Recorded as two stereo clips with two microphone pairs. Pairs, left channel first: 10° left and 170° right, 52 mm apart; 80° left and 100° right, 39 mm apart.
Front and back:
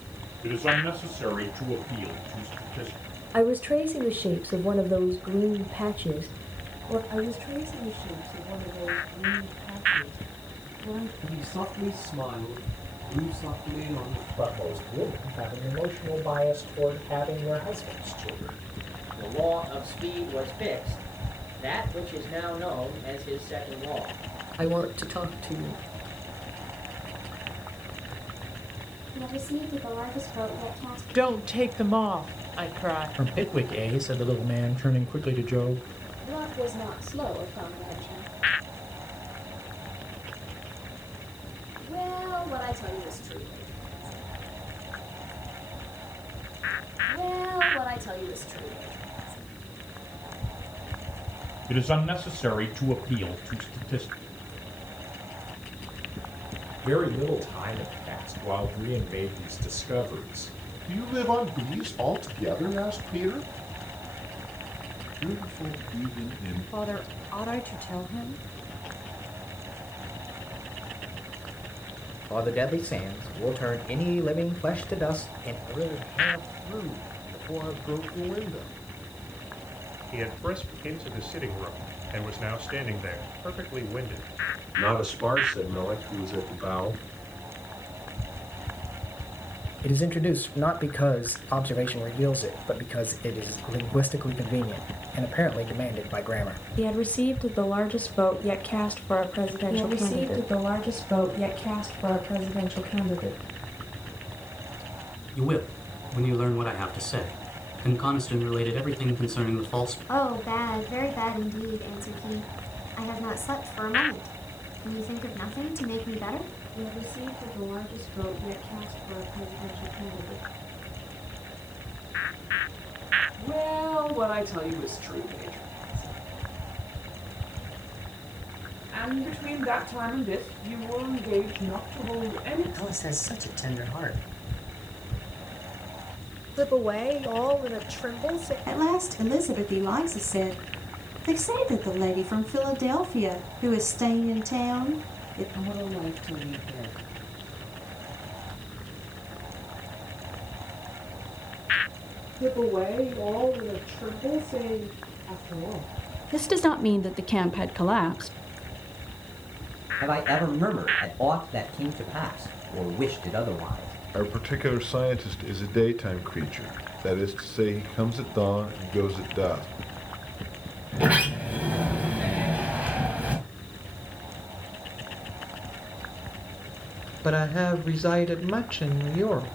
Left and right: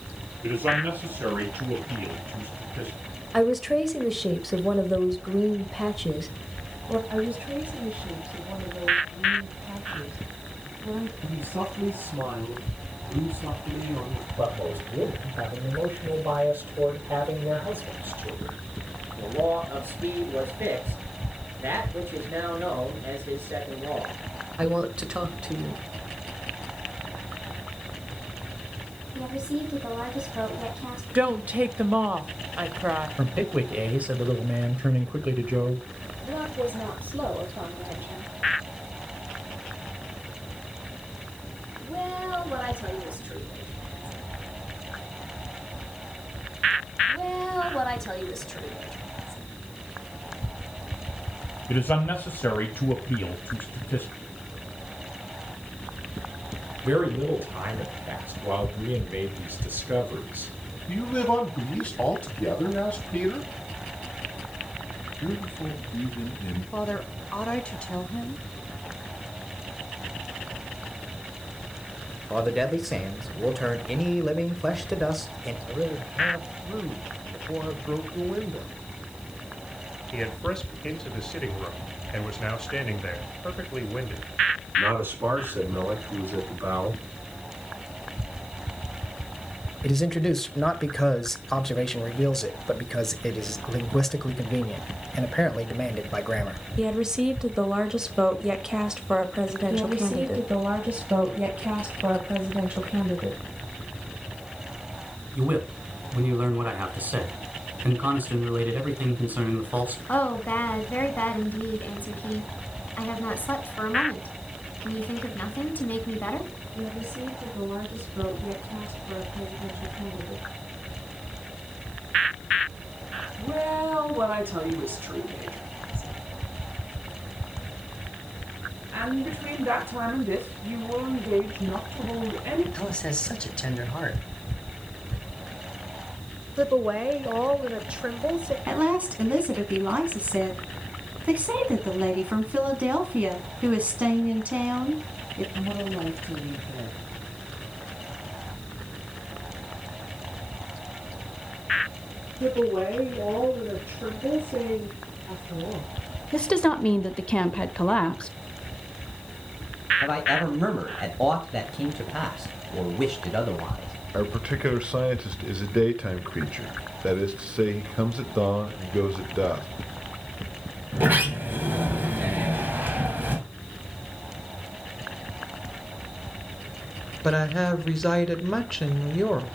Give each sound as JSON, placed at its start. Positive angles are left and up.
{"t": 0.4, "sound": "a man speaking", "azimuth_deg": -120, "distance_m": 7.0}
{"t": 3.3, "sound": "a woman speaking", "azimuth_deg": 175, "distance_m": 1.5}
{"t": 7.1, "sound": "a woman speaking", "azimuth_deg": -145, "distance_m": 2.5}
{"t": 11.2, "sound": "a man speaking", "azimuth_deg": -115, "distance_m": 5.5}
{"t": 14.4, "sound": "a man speaking", "azimuth_deg": -130, "distance_m": 7.5}
{"t": 19.2, "sound": "a man speaking", "azimuth_deg": -105, "distance_m": 5.0}
{"t": 24.6, "sound": "a woman speaking", "azimuth_deg": -140, "distance_m": 1.6}
{"t": 29.1, "sound": "a woman speaking", "azimuth_deg": -165, "distance_m": 3.0}
{"t": 31.1, "sound": "a woman speaking", "azimuth_deg": -105, "distance_m": 1.2}
{"t": 33.2, "sound": "a man speaking", "azimuth_deg": -95, "distance_m": 1.6}
{"t": 36.2, "sound": "a woman speaking", "azimuth_deg": -135, "distance_m": 7.0}
{"t": 41.8, "sound": "a woman speaking", "azimuth_deg": -150, "distance_m": 4.0}
{"t": 47.1, "sound": "a woman speaking", "azimuth_deg": 155, "distance_m": 2.5}
{"t": 51.7, "sound": "a man speaking", "azimuth_deg": 80, "distance_m": 1.5}
{"t": 56.8, "sound": "a man speaking", "azimuth_deg": -135, "distance_m": 4.5}
{"t": 60.9, "sound": "a man speaking", "azimuth_deg": 130, "distance_m": 2.0}
{"t": 65.2, "sound": "a man speaking", "azimuth_deg": 85, "distance_m": 2.0}
{"t": 66.7, "sound": "a woman speaking", "azimuth_deg": 45, "distance_m": 1.1}
{"t": 72.3, "sound": "a man speaking", "azimuth_deg": -20, "distance_m": 1.4}
{"t": 75.7, "sound": "a man speaking", "azimuth_deg": -65, "distance_m": 1.6}
{"t": 80.1, "sound": "a man speaking", "azimuth_deg": 140, "distance_m": 1.7}
{"t": 84.8, "sound": "a man speaking", "azimuth_deg": -95, "distance_m": 4.5}
{"t": 89.8, "sound": "a man speaking", "azimuth_deg": 5, "distance_m": 1.2}
{"t": 96.8, "sound": "a woman speaking", "azimuth_deg": -35, "distance_m": 1.7}
{"t": 99.7, "sound": "a woman speaking", "azimuth_deg": -80, "distance_m": 2.0}
{"t": 105.3, "sound": "a man speaking", "azimuth_deg": -65, "distance_m": 3.0}
{"t": 110.1, "sound": "a woman speaking", "azimuth_deg": 40, "distance_m": 2.5}
{"t": 116.8, "sound": "a woman speaking", "azimuth_deg": -110, "distance_m": 4.0}
{"t": 123.4, "sound": "a woman speaking", "azimuth_deg": -110, "distance_m": 4.0}
{"t": 128.9, "sound": "a woman speaking", "azimuth_deg": -120, "distance_m": 6.0}
{"t": 132.7, "sound": "a man speaking", "azimuth_deg": 20, "distance_m": 1.9}
{"t": 136.6, "sound": "a woman speaking", "azimuth_deg": -85, "distance_m": 1.0}
{"t": 138.7, "sound": "a woman speaking", "azimuth_deg": -150, "distance_m": 2.5}
{"t": 145.5, "sound": "a woman speaking", "azimuth_deg": -115, "distance_m": 7.0}
{"t": 152.4, "sound": "a woman speaking", "azimuth_deg": -125, "distance_m": 6.0}
{"t": 156.3, "sound": "a woman speaking", "azimuth_deg": 75, "distance_m": 0.9}
{"t": 160.0, "sound": "a man speaking", "azimuth_deg": 180, "distance_m": 1.6}
{"t": 164.1, "sound": "a man speaking", "azimuth_deg": -115, "distance_m": 1.3}
{"t": 170.9, "sound": "a sliding door", "azimuth_deg": -110, "distance_m": 1.9}
{"t": 177.2, "sound": "a woman speaking", "azimuth_deg": 15, "distance_m": 1.3}